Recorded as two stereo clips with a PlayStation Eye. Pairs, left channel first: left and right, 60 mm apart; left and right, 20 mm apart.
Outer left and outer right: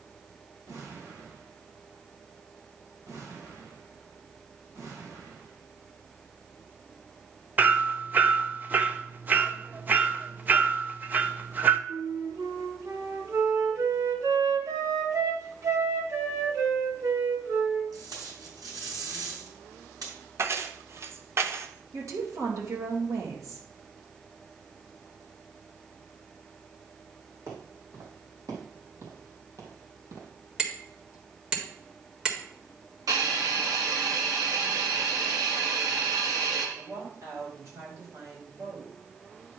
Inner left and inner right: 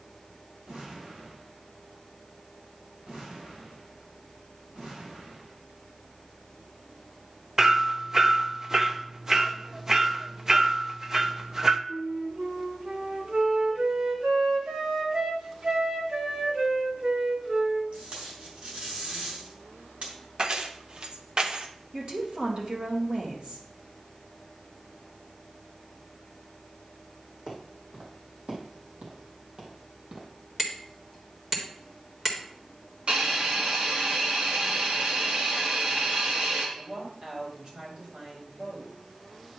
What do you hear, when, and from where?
0.7 s an explosion: 60° right (ahead or behind), 5 m
7.6 s hammering: 30° right (ahead or behind), 0.5 m
11.9 s a flute: 60° right (ahead or behind), 1.6 m
17.9 s tape being pulled: 80° right, 3 m
20.4 s keys jangling: 45° right (ahead or behind), 0.7 m
21.9 s a woman speaking: 60° right (ahead or behind), 2.0 m
27.5 s footsteps: 55° right (ahead or behind), 4 m; by 30.3 s 60° right (ahead or behind), 1.9 m
30.6 s hammering: 15° right (ahead or behind), 1.4 m
33.1 s a hiss: 75° right (ahead or behind), 1.9 m
36.8 s a woman speaking: 55° right (ahead or behind), 4 m